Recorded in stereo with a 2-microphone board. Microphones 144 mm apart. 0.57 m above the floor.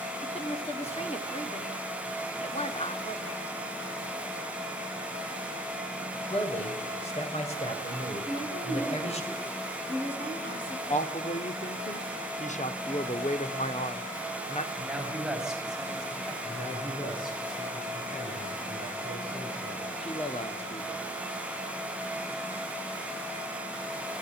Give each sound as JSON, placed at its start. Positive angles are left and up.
{"t": 0.2, "sound": "a woman speaking", "side_deg": 45, "distance_m": 1.7}
{"t": 6.3, "sound": "a man speaking", "side_deg": 50, "distance_m": 3.5}
{"t": 8.3, "sound": "a woman speaking", "side_deg": 75, "distance_m": 5.0}
{"t": 10.9, "sound": "a man speaking", "side_deg": 55, "distance_m": 1.3}
{"t": 14.7, "sound": "a man speaking", "side_deg": -5, "distance_m": 4.0}
{"t": 16.4, "sound": "a man speaking", "side_deg": 85, "distance_m": 9.5}
{"t": 20.0, "sound": "a man speaking", "side_deg": 45, "distance_m": 1.3}